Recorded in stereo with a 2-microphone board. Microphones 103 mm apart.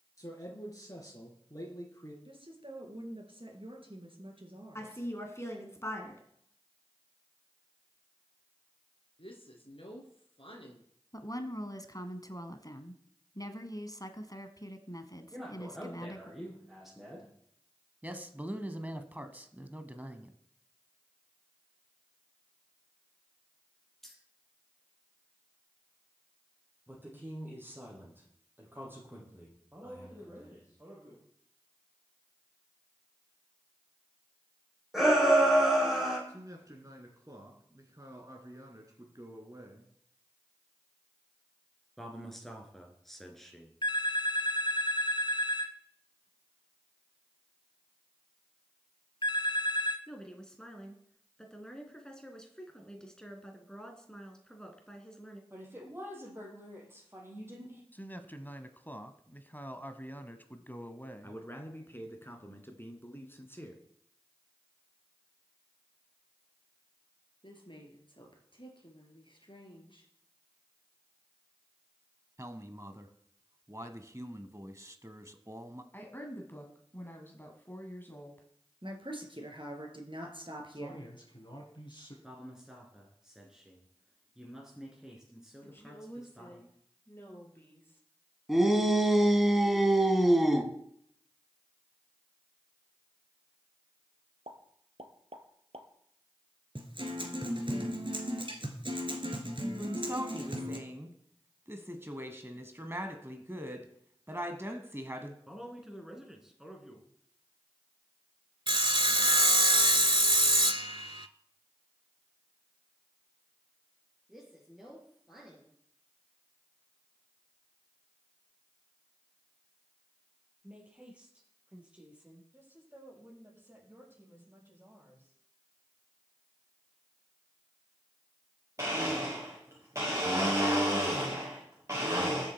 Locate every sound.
0.2 s a man speaking: 35° left (ahead or behind), 4 m
2.2 s a woman speaking: 60° right (ahead or behind), 3.5 m
4.8 s a woman speaking: 25° left (ahead or behind), 2.0 m
9.2 s a woman speaking: 65° left (ahead or behind), 3 m
11.1 s a woman speaking: 40° left (ahead or behind), 1.3 m
15.3 s a man speaking: 5° right (ahead or behind), 7.5 m
18.0 s a man speaking: 15° right (ahead or behind), 1.2 m
24.0 s keys jangling: 5° left (ahead or behind), 4 m
26.9 s a woman speaking: 20° right (ahead or behind), 7 m
29.7 s a man speaking: 20° right (ahead or behind), 7 m
34.9 s a shout: 5° right (ahead or behind), 8 m
36.3 s a man speaking: 35° right (ahead or behind), 2 m
42.0 s a man speaking: centre (ahead or behind), 3 m
43.8 s a phone ringing: 50° left (ahead or behind), 1.4 m
50.1 s a woman speaking: 5° left (ahead or behind), 2.5 m
55.5 s a woman speaking: 25° right (ahead or behind), 5.5 m
57.9 s a man speaking: 20° left (ahead or behind), 1.0 m
61.2 s a man speaking: 20° left (ahead or behind), 2 m
67.4 s a woman speaking: 55° left (ahead or behind), 3.5 m
72.4 s a man speaking: 30° right (ahead or behind), 1.1 m
75.9 s a woman speaking: 20° left (ahead or behind), 1.7 m
78.8 s a man speaking: 55° right (ahead or behind), 3 m
80.8 s a man speaking: 50° left (ahead or behind), 6 m
82.2 s a man speaking: 5° right (ahead or behind), 3 m
85.6 s a woman speaking: 20° left (ahead or behind), 4 m
88.5 s a shout: centre (ahead or behind), 1.9 m
94.5 s a pop: 80° right, 1.8 m
96.8 s a guitar: 55° right (ahead or behind), 2.5 m
99.8 s a woman speaking: 25° right (ahead or behind), 1.3 m
105.5 s a man speaking: 5° right (ahead or behind), 2.5 m
108.7 s sawing: 55° right (ahead or behind), 0.7 m
114.3 s a woman speaking: 5° right (ahead or behind), 4 m
120.6 s a woman speaking: 10° right (ahead or behind), 4 m
122.5 s a woman speaking: 20° right (ahead or behind), 7 m
128.8 s a blender: 30° right (ahead or behind), 7.5 m